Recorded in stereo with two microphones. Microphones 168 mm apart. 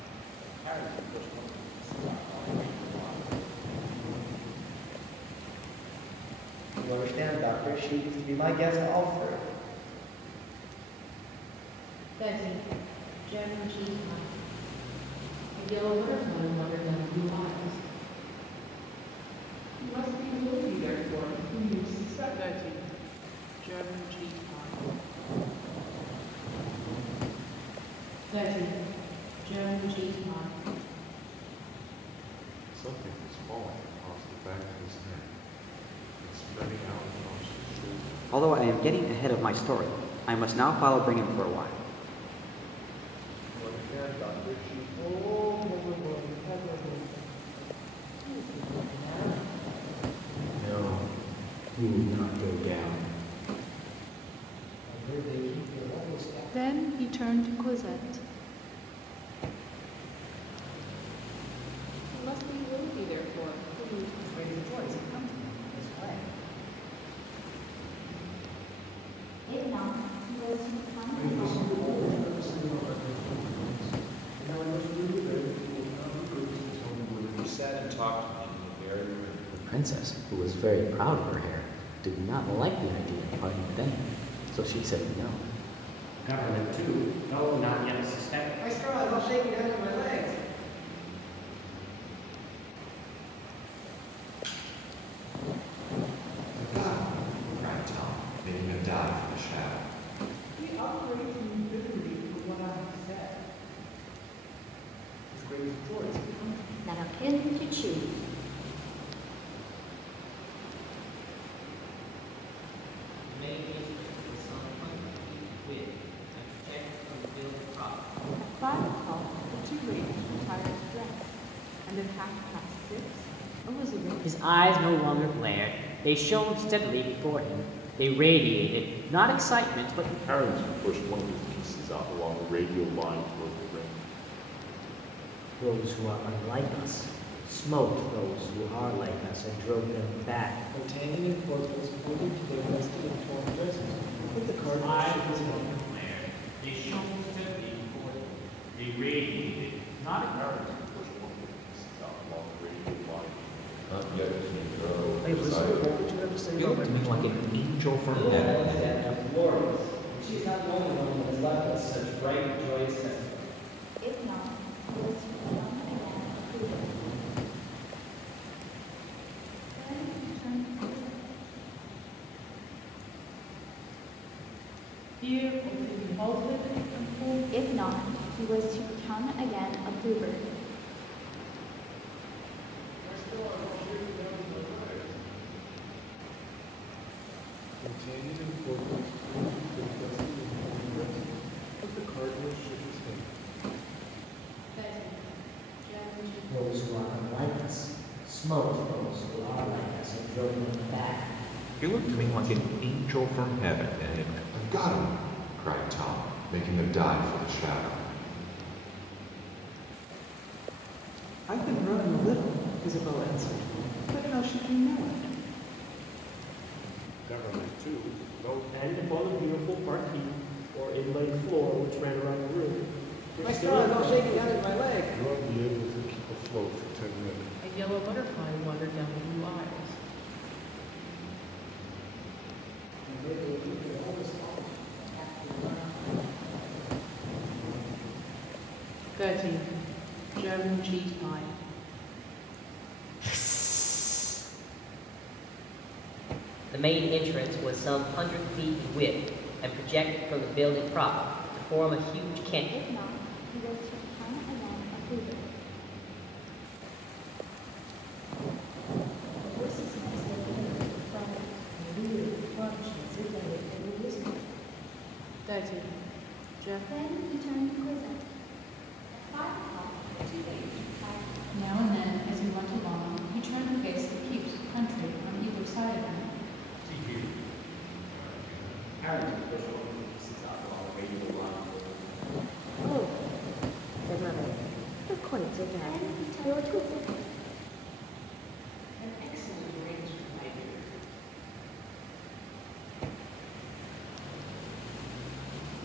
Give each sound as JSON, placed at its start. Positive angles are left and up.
{"t": 0.6, "sound": "a man speaking", "side_deg": -40, "distance_m": 1.9}
{"t": 6.8, "sound": "a man speaking", "side_deg": -50, "distance_m": 1.8}
{"t": 12.2, "sound": "a woman speaking", "side_deg": -50, "distance_m": 1.4}
{"t": 15.6, "sound": "a woman speaking", "side_deg": -50, "distance_m": 3.5}
{"t": 19.8, "sound": "a woman speaking", "side_deg": -20, "distance_m": 3.0}
{"t": 22.4, "sound": "a woman speaking", "side_deg": 5, "distance_m": 1.2}
{"t": 28.3, "sound": "a woman speaking", "side_deg": -40, "distance_m": 3.5}
{"t": 32.7, "sound": "a man speaking", "side_deg": -5, "distance_m": 0.9}
{"t": 38.3, "sound": "a man speaking", "side_deg": 10, "distance_m": 0.7}
{"t": 43.5, "sound": "a man speaking", "side_deg": 15, "distance_m": 1.3}
{"t": 45.0, "sound": "a woman speaking", "side_deg": 40, "distance_m": 1.6}
{"t": 50.6, "sound": "a man speaking", "side_deg": -25, "distance_m": 1.2}
{"t": 54.9, "sound": "a man speaking", "side_deg": 55, "distance_m": 2.5}
{"t": 56.5, "sound": "a woman speaking", "side_deg": 0, "distance_m": 0.7}
{"t": 62.1, "sound": "a woman speaking", "side_deg": 35, "distance_m": 1.1}
{"t": 64.2, "sound": "a man speaking", "side_deg": 15, "distance_m": 2.0}
{"t": 69.5, "sound": "a woman speaking", "side_deg": 25, "distance_m": 3.5}
{"t": 71.2, "sound": "a man speaking", "side_deg": 25, "distance_m": 3.0}
{"t": 77.4, "sound": "a man speaking", "side_deg": -45, "distance_m": 1.4}
{"t": 79.5, "sound": "a man speaking", "side_deg": -25, "distance_m": 0.9}
{"t": 86.2, "sound": "a man speaking", "side_deg": 50, "distance_m": 3.0}
{"t": 88.6, "sound": "a man speaking", "side_deg": 0, "distance_m": 4.0}
{"t": 94.4, "sound": "crushing", "side_deg": -55, "distance_m": 3.5}
{"t": 96.5, "sound": "a man speaking", "side_deg": -55, "distance_m": 3.0}
{"t": 100.6, "sound": "a woman speaking", "side_deg": 60, "distance_m": 1.8}
{"t": 105.3, "sound": "a man speaking", "side_deg": -15, "distance_m": 1.7}
{"t": 106.8, "sound": "a woman speaking", "side_deg": -10, "distance_m": 1.2}
{"t": 113.3, "sound": "a man speaking", "side_deg": -30, "distance_m": 4.0}
{"t": 118.4, "sound": "a woman speaking", "side_deg": -15, "distance_m": 1.0}
{"t": 124.2, "sound": "a man speaking", "side_deg": -20, "distance_m": 0.7}
{"t": 130.3, "sound": "a man speaking", "side_deg": 0, "distance_m": 0.9}
{"t": 135.6, "sound": "a man speaking", "side_deg": 10, "distance_m": 1.0}
{"t": 140.7, "sound": "a man speaking", "side_deg": 35, "distance_m": 1.5}
{"t": 144.6, "sound": "a man speaking", "side_deg": 15, "distance_m": 3.5}
{"t": 150.4, "sound": "a man speaking", "side_deg": -25, "distance_m": 2.5}
{"t": 153.9, "sound": "a man speaking", "side_deg": 35, "distance_m": 2.0}
{"t": 155.2, "sound": "a man speaking", "side_deg": 0, "distance_m": 1.2}
{"t": 156.6, "sound": "a man speaking", "side_deg": 30, "distance_m": 1.1}
{"t": 158.1, "sound": "a man speaking", "side_deg": 35, "distance_m": 2.5}
{"t": 164.0, "sound": "a woman speaking", "side_deg": -50, "distance_m": 1.8}
{"t": 169.8, "sound": "a woman speaking", "side_deg": -10, "distance_m": 3.5}
{"t": 175.2, "sound": "a woman speaking", "side_deg": 10, "distance_m": 3.0}
{"t": 177.5, "sound": "a woman speaking", "side_deg": -5, "distance_m": 1.2}
{"t": 183.0, "sound": "a man speaking", "side_deg": -55, "distance_m": 2.5}
{"t": 187.8, "sound": "a man speaking", "side_deg": 15, "distance_m": 1.3}
{"t": 194.7, "sound": "a woman speaking", "side_deg": -60, "distance_m": 3.5}
{"t": 196.5, "sound": "a man speaking", "side_deg": -30, "distance_m": 3.5}
{"t": 201.8, "sound": "a man speaking", "side_deg": 10, "distance_m": 0.9}
{"t": 204.5, "sound": "a man speaking", "side_deg": -30, "distance_m": 1.6}
{"t": 211.5, "sound": "a woman speaking", "side_deg": 15, "distance_m": 1.1}
{"t": 217.2, "sound": "a man speaking", "side_deg": 45, "distance_m": 0.9}
{"t": 218.7, "sound": "a man speaking", "side_deg": 25, "distance_m": 1.4}
{"t": 223.4, "sound": "a man speaking", "side_deg": 30, "distance_m": 0.8}
{"t": 225.1, "sound": "a man speaking", "side_deg": -5, "distance_m": 1.2}
{"t": 227.6, "sound": "a woman speaking", "side_deg": 10, "distance_m": 1.4}
{"t": 233.1, "sound": "a man speaking", "side_deg": 75, "distance_m": 3.5}
{"t": 239.2, "sound": "a woman speaking", "side_deg": -5, "distance_m": 1.1}
{"t": 243.2, "sound": "a hiss", "side_deg": 45, "distance_m": 0.8}
{"t": 246.7, "sound": "a man speaking", "side_deg": 10, "distance_m": 1.5}
{"t": 252.7, "sound": "a woman speaking", "side_deg": 25, "distance_m": 0.8}
{"t": 259.4, "sound": "a woman speaking", "side_deg": -15, "distance_m": 2.5}
{"t": 265.5, "sound": "a woman speaking", "side_deg": -20, "distance_m": 1.1}
{"t": 266.9, "sound": "a woman speaking", "side_deg": 5, "distance_m": 2.0}
{"t": 269.1, "sound": "a woman speaking", "side_deg": -35, "distance_m": 3.0}
{"t": 271.5, "sound": "a woman speaking", "side_deg": -40, "distance_m": 2.5}
{"t": 276.9, "sound": "a man speaking", "side_deg": 70, "distance_m": 4.0}
{"t": 279.0, "sound": "a man speaking", "side_deg": 60, "distance_m": 3.5}
{"t": 282.8, "sound": "a woman speaking", "side_deg": 10, "distance_m": 0.8}
{"t": 285.8, "sound": "a woman speaking", "side_deg": 20, "distance_m": 1.5}
{"t": 289.0, "sound": "a woman speaking", "side_deg": 65, "distance_m": 4.5}